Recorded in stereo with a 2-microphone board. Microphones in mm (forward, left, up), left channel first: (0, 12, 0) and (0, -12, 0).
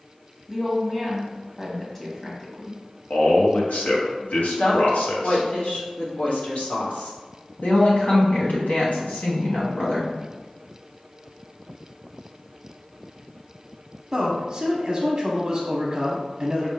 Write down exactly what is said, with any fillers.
The old man, I admit to frantically. All except this Stuffed process. Whitefish with oyster sauce. They only come here to dance and sing, you know, brother. So, soon as one trouble was overcome, another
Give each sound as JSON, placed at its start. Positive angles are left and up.
{"t": 0.5, "sound": "a woman speaking", "side_deg": 10, "distance_m": 1.2}
{"t": 3.1, "sound": "a man speaking", "side_deg": 80, "distance_m": 0.9}
{"t": 4.5, "sound": "a woman speaking", "side_deg": 80, "distance_m": 1.1}
{"t": 7.6, "sound": "a woman speaking", "side_deg": 70, "distance_m": 1.4}
{"t": 14.1, "sound": "a man speaking", "side_deg": -25, "distance_m": 0.8}